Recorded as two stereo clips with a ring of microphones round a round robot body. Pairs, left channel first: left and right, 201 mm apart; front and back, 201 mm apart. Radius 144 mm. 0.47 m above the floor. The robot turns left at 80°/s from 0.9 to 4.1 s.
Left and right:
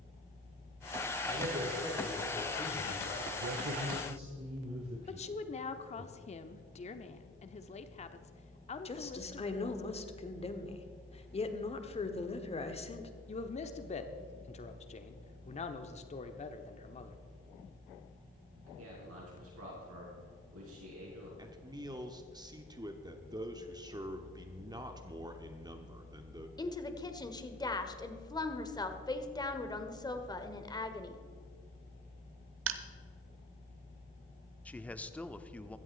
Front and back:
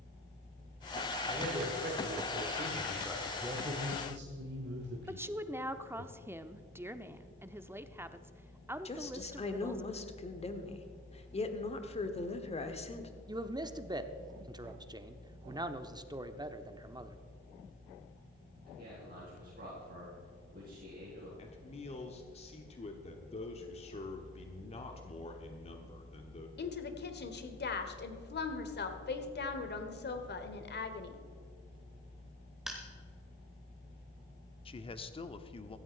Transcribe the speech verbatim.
I never expected it so soon, but recognize any move But she would now cross him, dear man, and his late habits out of the list Justice, of I know, must condemn me, yet not for the letter I sent. You have missed a bit, interrupts Jane, who now knows the story better than her mother. Again, lunch was brought for her, which she ate early. At meals, see to it that those who serve be not more in number than the... Into the kitchen she dashed and flung herself face downward on the sofa in an agony. She has still a few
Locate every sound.
1.3 s a man speaking: 110° right, 1.9 m; by 3.3 s 90° left, 1.9 m
3.4 s a man speaking: 95° right, 1.3 m; by 6.1 s 150° right, 1.3 m
5.1 s a woman speaking: 110° left, 0.8 m
8.8 s a woman speaking: 45° left, 1.5 m
13.3 s a man speaking: 120° left, 1.0 m
18.7 s a man speaking: 120° right, 5.5 m
21.4 s a man speaking: 35° right, 1.2 m
26.6 s a woman speaking: 20° left, 1.6 m
32.7 s crushing: 90° right, 0.9 m
34.6 s a man speaking: 15° left, 0.8 m